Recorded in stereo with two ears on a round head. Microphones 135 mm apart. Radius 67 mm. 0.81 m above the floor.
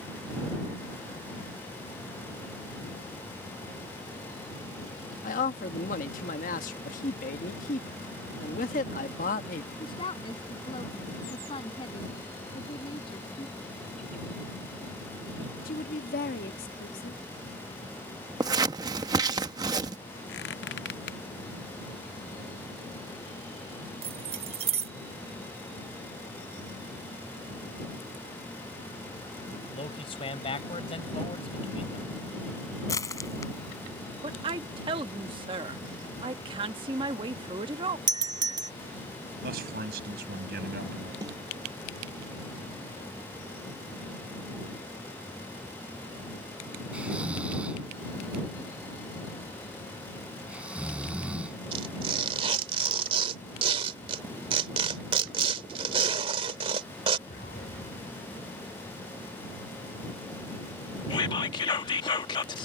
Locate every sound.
5.2 s a man speaking: 55° left (ahead or behind)
9.8 s a woman speaking: 35° left (ahead or behind)
15.7 s a woman speaking: 65° left (ahead or behind)
18.4 s scissors: 25° right (ahead or behind)
20.3 s a squeak: 80° left
24.0 s keys jangling: 40° right (ahead or behind)
29.7 s a man speaking: 35° left (ahead or behind)
32.9 s crushing: 20° left (ahead or behind)
34.2 s a woman speaking: 35° right (ahead or behind)
38.1 s a doorbell: 30° right (ahead or behind)
39.4 s a man speaking: 75° right (ahead or behind)
41.2 s a snare drum: 25° right (ahead or behind)
46.9 s snoring: 10° right (ahead or behind)
51.7 s tearing paper: 40° right (ahead or behind)
57.3 s an explosion: 60° left (ahead or behind)
61.1 s whispering: 30° left (ahead or behind)